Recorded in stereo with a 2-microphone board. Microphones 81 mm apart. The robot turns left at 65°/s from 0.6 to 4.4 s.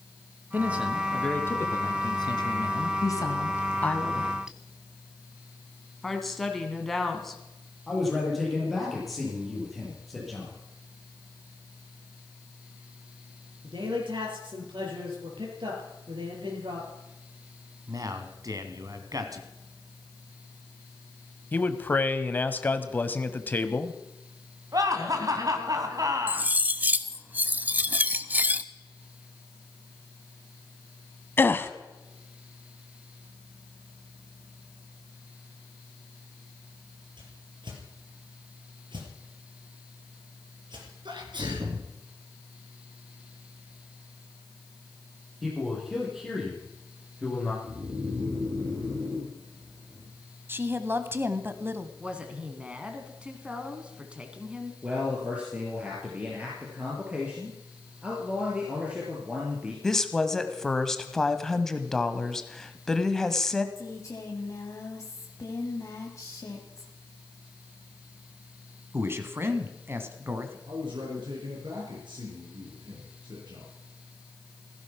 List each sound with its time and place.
0.5 s a man speaking: 155° right, 1.8 m; by 2.9 s 55° left, 1.8 m
3.0 s a woman speaking: 80° left, 2 m; by 4.6 s 10° right, 2 m
6.0 s a woman speaking: centre (ahead or behind), 2.5 m
7.9 s a man speaking: centre (ahead or behind), 7.5 m
13.6 s a man speaking: 75° right (ahead or behind), 6 m
17.9 s a man speaking: 45° right (ahead or behind), 1.9 m
21.5 s a man speaking: 20° left (ahead or behind), 1.0 m
24.7 s laughter: 45° right (ahead or behind), 2 m
26.3 s cutlery clinking: 20° right (ahead or behind), 0.6 m
31.4 s a gasp: 25° left (ahead or behind), 0.8 m
37.2 s a whoosh: 70° right (ahead or behind), 4.5 m
41.0 s a sneeze: 65° right (ahead or behind), 4 m
45.4 s a man speaking: 5° right (ahead or behind), 8.5 m
47.6 s snoring: 45° right (ahead or behind), 6 m
50.5 s a woman speaking: 25° right (ahead or behind), 1.2 m
52.0 s a woman speaking: 15° right (ahead or behind), 2.5 m
54.8 s a man speaking: 15° right (ahead or behind), 4 m
59.8 s a woman speaking: 5° left (ahead or behind), 1.1 m
63.8 s a woman speaking: 40° left (ahead or behind), 1.7 m
68.9 s a man speaking: 30° right (ahead or behind), 1.8 m
70.7 s a man speaking: 70° right (ahead or behind), 4.5 m